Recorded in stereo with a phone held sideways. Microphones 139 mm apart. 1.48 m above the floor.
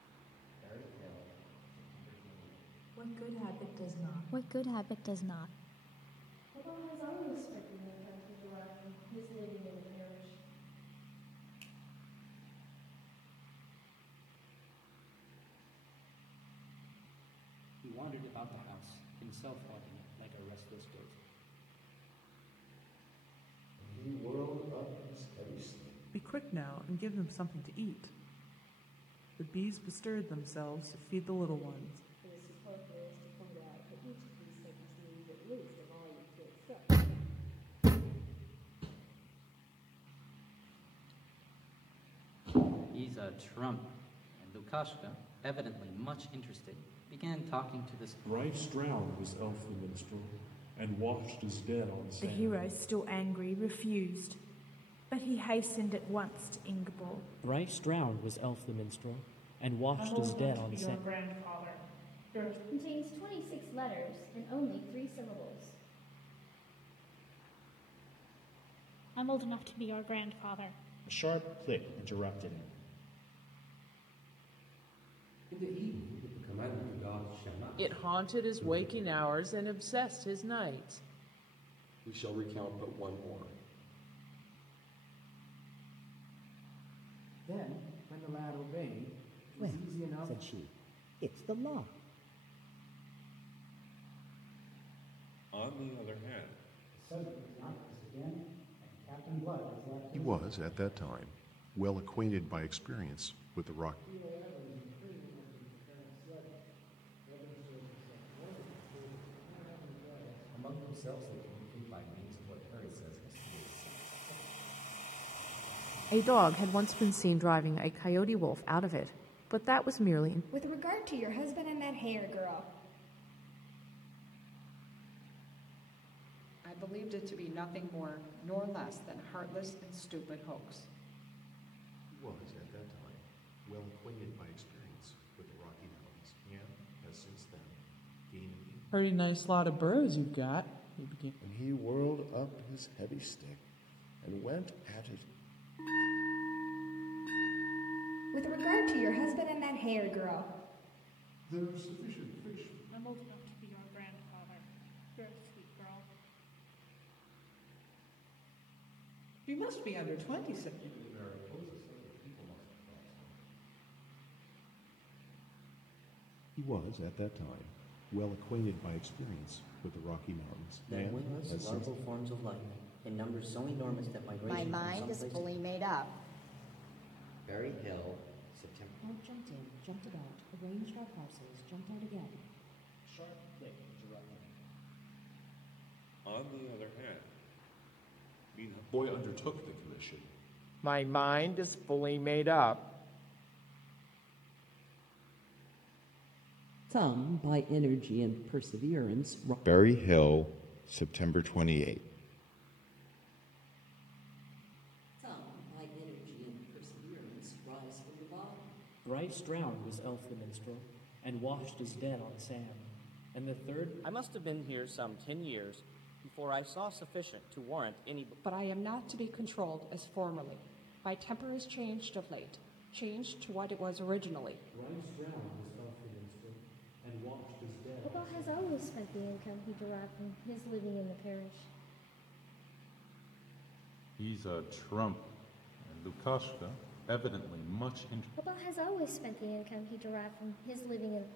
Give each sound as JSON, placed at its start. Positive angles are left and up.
{"t": 0.6, "sound": "a man speaking", "side_deg": -20, "distance_m": 9.0}
{"t": 3.0, "sound": "a woman speaking", "side_deg": 15, "distance_m": 5.0}
{"t": 4.3, "sound": "a woman speaking", "side_deg": 30, "distance_m": 0.5}
{"t": 6.5, "sound": "a woman speaking", "side_deg": -40, "distance_m": 9.5}
{"t": 11.6, "sound": "a finger snap", "side_deg": -40, "distance_m": 3.0}
{"t": 17.8, "sound": "a man speaking", "side_deg": -55, "distance_m": 3.0}
{"t": 23.8, "sound": "a man speaking", "side_deg": -50, "distance_m": 7.5}
{"t": 26.1, "sound": "a woman speaking", "side_deg": 15, "distance_m": 1.1}
{"t": 32.2, "sound": "a woman speaking", "side_deg": -45, "distance_m": 3.0}
{"t": 36.9, "sound": "a thud", "side_deg": -25, "distance_m": 1.0}
{"t": 38.8, "sound": "a whoosh", "side_deg": -40, "distance_m": 3.0}
{"t": 42.9, "sound": "a man speaking", "side_deg": -5, "distance_m": 2.0}
{"t": 48.2, "sound": "a man speaking", "side_deg": -75, "distance_m": 2.5}
{"t": 52.2, "sound": "a woman speaking", "side_deg": 10, "distance_m": 1.6}
{"t": 57.4, "sound": "a man speaking", "side_deg": 55, "distance_m": 0.9}
{"t": 60.0, "sound": "a woman speaking", "side_deg": -70, "distance_m": 6.0}
{"t": 62.7, "sound": "a woman speaking", "side_deg": 30, "distance_m": 2.5}
{"t": 69.2, "sound": "a woman speaking", "side_deg": 50, "distance_m": 1.0}
{"t": 71.1, "sound": "a man speaking", "side_deg": 55, "distance_m": 1.8}
{"t": 75.5, "sound": "a man speaking", "side_deg": -85, "distance_m": 5.0}
{"t": 77.8, "sound": "a woman speaking", "side_deg": -30, "distance_m": 0.9}
{"t": 82.0, "sound": "a man speaking", "side_deg": -35, "distance_m": 3.0}
{"t": 87.5, "sound": "a man speaking", "side_deg": -20, "distance_m": 2.5}
{"t": 89.6, "sound": "a man speaking", "side_deg": -55, "distance_m": 0.6}
{"t": 95.5, "sound": "a man speaking", "side_deg": 75, "distance_m": 2.0}
{"t": 96.9, "sound": "a man speaking", "side_deg": -25, "distance_m": 7.0}
{"t": 100.1, "sound": "a man speaking", "side_deg": -5, "distance_m": 0.7}
{"t": 104.1, "sound": "a man speaking", "side_deg": -80, "distance_m": 6.0}
{"t": 110.5, "sound": "a man speaking", "side_deg": -30, "distance_m": 7.0}
{"t": 113.3, "sound": "a hair dryer", "side_deg": 60, "distance_m": 4.0}
{"t": 116.1, "sound": "a woman speaking", "side_deg": 20, "distance_m": 0.6}
{"t": 120.5, "sound": "a woman speaking", "side_deg": -60, "distance_m": 2.0}
{"t": 126.6, "sound": "a woman speaking", "side_deg": 0, "distance_m": 3.0}
{"t": 132.1, "sound": "a man speaking", "side_deg": 5, "distance_m": 5.0}
{"t": 138.9, "sound": "a woman speaking", "side_deg": 35, "distance_m": 0.9}
{"t": 141.4, "sound": "a man speaking", "side_deg": 75, "distance_m": 1.2}
{"t": 145.8, "sound": "a bell", "side_deg": 10, "distance_m": 3.0}
{"t": 148.3, "sound": "a woman speaking", "side_deg": -75, "distance_m": 2.0}
{"t": 151.5, "sound": "a man speaking", "side_deg": -25, "distance_m": 9.5}
{"t": 152.9, "sound": "a woman speaking", "side_deg": 80, "distance_m": 2.5}
{"t": 159.5, "sound": "a woman speaking", "side_deg": 55, "distance_m": 3.0}
{"t": 160.8, "sound": "a man speaking", "side_deg": -30, "distance_m": 9.0}
{"t": 166.6, "sound": "a man speaking", "side_deg": 50, "distance_m": 0.9}
{"t": 170.9, "sound": "a man speaking", "side_deg": -35, "distance_m": 3.5}
{"t": 174.5, "sound": "a woman speaking", "side_deg": -20, "distance_m": 1.0}
{"t": 177.5, "sound": "a man speaking", "side_deg": -75, "distance_m": 3.5}
{"t": 179.0, "sound": "a woman speaking", "side_deg": -60, "distance_m": 1.8}
{"t": 183.0, "sound": "a man speaking", "side_deg": 45, "distance_m": 4.0}
{"t": 186.2, "sound": "a man speaking", "side_deg": 80, "distance_m": 1.8}
{"t": 188.9, "sound": "a man speaking", "side_deg": 40, "distance_m": 2.5}
{"t": 190.8, "sound": "a woman speaking", "side_deg": 15, "distance_m": 0.6}
{"t": 196.9, "sound": "a woman speaking", "side_deg": -75, "distance_m": 0.7}
{"t": 199.7, "sound": "a man speaking", "side_deg": 65, "distance_m": 0.5}
{"t": 205.2, "sound": "a woman speaking", "side_deg": -90, "distance_m": 5.0}
{"t": 209.1, "sound": "a man speaking", "side_deg": 60, "distance_m": 2.0}
{"t": 214.0, "sound": "a man speaking", "side_deg": -35, "distance_m": 0.6}
{"t": 218.4, "sound": "a woman speaking", "side_deg": -35, "distance_m": 1.2}
{"t": 224.7, "sound": "a man speaking", "side_deg": -85, "distance_m": 4.5}
{"t": 228.0, "sound": "a woman speaking", "side_deg": 75, "distance_m": 1.1}
{"t": 234.2, "sound": "a man speaking", "side_deg": 30, "distance_m": 1.0}
{"t": 238.4, "sound": "a woman speaking", "side_deg": 65, "distance_m": 1.5}